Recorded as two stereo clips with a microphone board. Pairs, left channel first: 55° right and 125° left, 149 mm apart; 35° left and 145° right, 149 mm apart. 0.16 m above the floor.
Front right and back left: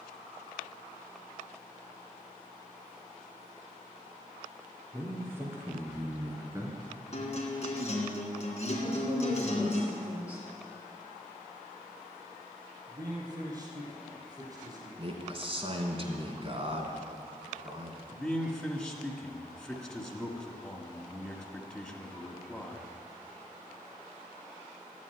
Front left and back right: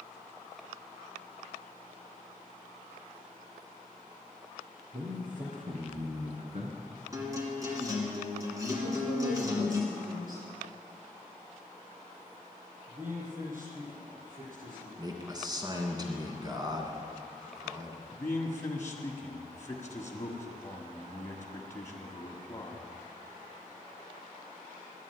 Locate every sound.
4.9 s a man speaking: 160° right, 3.5 m; by 6.8 s 170° right, 2.5 m
7.1 s a guitar: 85° right, 2.5 m
8.8 s a woman speaking: 155° right, 4.5 m
12.9 s a man speaking: 170° right, 6 m
15.0 s a man speaking: 160° left, 2.5 m
18.1 s a man speaking: 5° left, 1.6 m